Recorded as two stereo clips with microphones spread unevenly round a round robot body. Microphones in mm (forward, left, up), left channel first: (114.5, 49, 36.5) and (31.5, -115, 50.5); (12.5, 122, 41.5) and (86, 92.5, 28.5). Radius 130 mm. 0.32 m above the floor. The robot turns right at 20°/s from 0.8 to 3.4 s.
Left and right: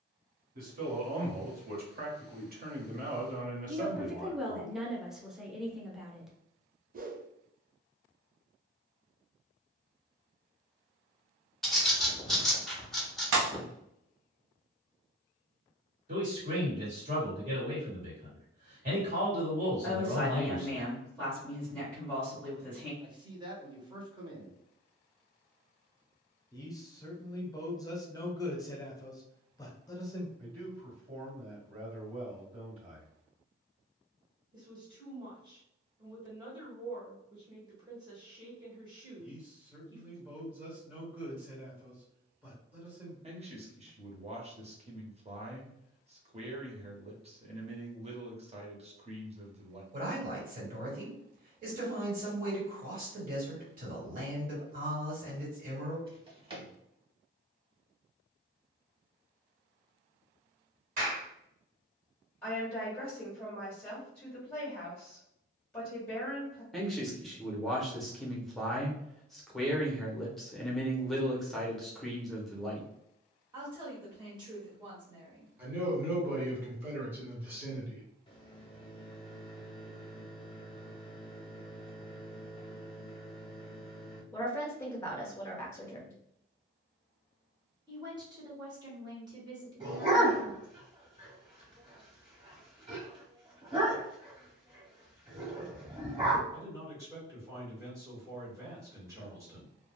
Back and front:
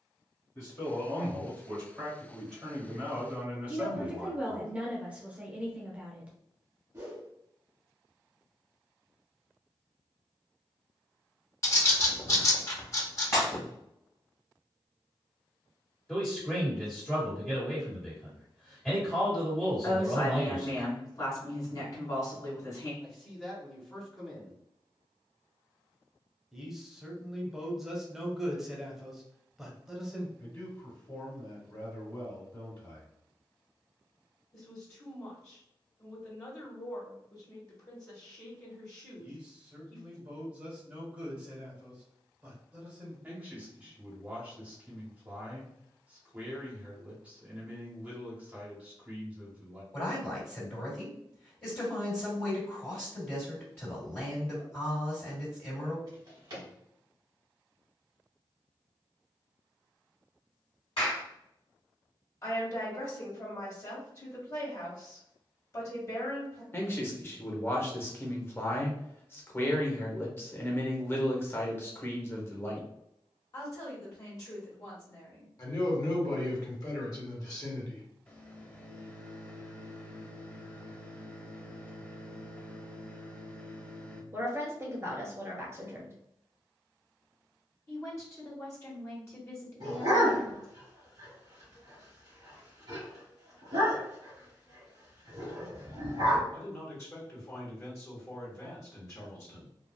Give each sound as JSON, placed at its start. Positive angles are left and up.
{"t": 0.6, "sound": "a man speaking", "azimuth_deg": -135, "distance_m": 1.3}
{"t": 3.7, "sound": "a woman speaking", "azimuth_deg": -25, "distance_m": 0.9}
{"t": 6.9, "sound": "a whoosh", "azimuth_deg": -75, "distance_m": 0.5}
{"t": 11.6, "sound": "a bird", "azimuth_deg": 140, "distance_m": 0.9}
{"t": 13.3, "sound": "a pop", "azimuth_deg": -130, "distance_m": 0.6}
{"t": 16.1, "sound": "a man speaking", "azimuth_deg": -115, "distance_m": 1.8}
{"t": 19.8, "sound": "a woman speaking", "azimuth_deg": 135, "distance_m": 1.6}
{"t": 23.0, "sound": "a man speaking", "azimuth_deg": -110, "distance_m": 0.9}
{"t": 26.5, "sound": "a man speaking", "azimuth_deg": 35, "distance_m": 0.9}
{"t": 30.4, "sound": "a man speaking", "azimuth_deg": -165, "distance_m": 1.9}
{"t": 34.5, "sound": "a woman speaking", "azimuth_deg": -175, "distance_m": 1.1}
{"t": 39.2, "sound": "a man speaking", "azimuth_deg": -45, "distance_m": 1.5}
{"t": 43.2, "sound": "a man speaking", "azimuth_deg": -75, "distance_m": 1.1}
{"t": 49.9, "sound": "a man speaking", "azimuth_deg": -130, "distance_m": 1.7}
{"t": 56.1, "sound": "a drawer", "azimuth_deg": -55, "distance_m": 1.3}
{"t": 61.0, "sound": "a clap", "azimuth_deg": -165, "distance_m": 1.6}
{"t": 62.4, "sound": "a woman speaking", "azimuth_deg": 130, "distance_m": 1.3}
{"t": 66.7, "sound": "a man speaking", "azimuth_deg": 135, "distance_m": 0.9}
{"t": 73.5, "sound": "a woman speaking", "azimuth_deg": -175, "distance_m": 1.3}
{"t": 75.6, "sound": "a man speaking", "azimuth_deg": 165, "distance_m": 1.2}
{"t": 78.3, "sound": "a microwave", "azimuth_deg": 85, "distance_m": 0.8}
{"t": 84.3, "sound": "a woman speaking", "azimuth_deg": 0, "distance_m": 1.6}
{"t": 87.9, "sound": "a woman speaking", "azimuth_deg": -170, "distance_m": 1.1}
{"t": 89.8, "sound": "a dog barking", "azimuth_deg": -55, "distance_m": 1.8}
{"t": 96.5, "sound": "a man speaking", "azimuth_deg": -175, "distance_m": 1.3}